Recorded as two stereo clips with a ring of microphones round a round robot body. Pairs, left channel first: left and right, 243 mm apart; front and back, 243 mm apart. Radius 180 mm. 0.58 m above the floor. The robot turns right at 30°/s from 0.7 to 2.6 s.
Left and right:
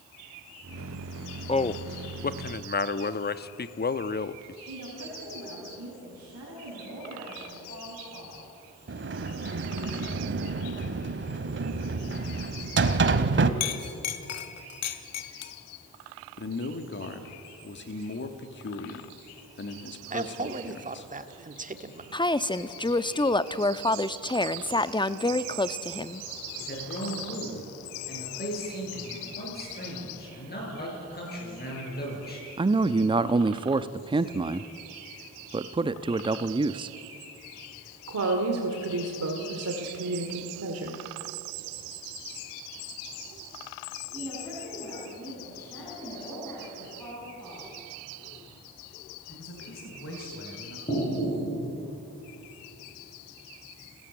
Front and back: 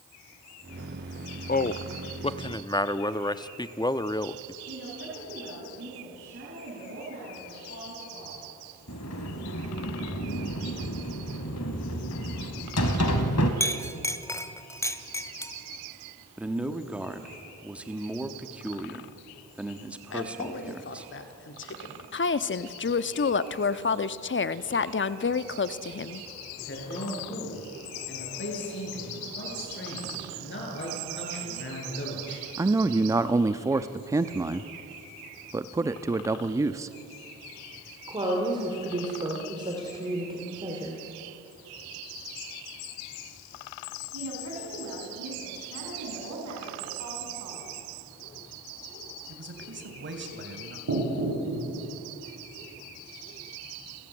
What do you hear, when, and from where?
1.5 s a man speaking: 35° left, 0.9 m; by 4.6 s 70° left, 0.9 m
4.7 s a woman speaking: 125° right, 5 m
8.9 s a sliding door: 50° right, 1.2 m
13.6 s a clink: 80° left, 1.3 m
16.4 s a man speaking: 95° left, 1.4 m
20.1 s a man speaking: 35° right, 1.6 m
22.1 s a woman speaking: 20° left, 0.8 m
26.6 s a man speaking: 40° left, 9 m
32.6 s a man speaking: 125° right, 0.6 m
38.1 s a woman speaking: 105° right, 1.9 m
44.1 s a woman speaking: 170° left, 7 m
49.3 s a man speaking: 140° left, 3.5 m
50.9 s knocking: 160° left, 10 m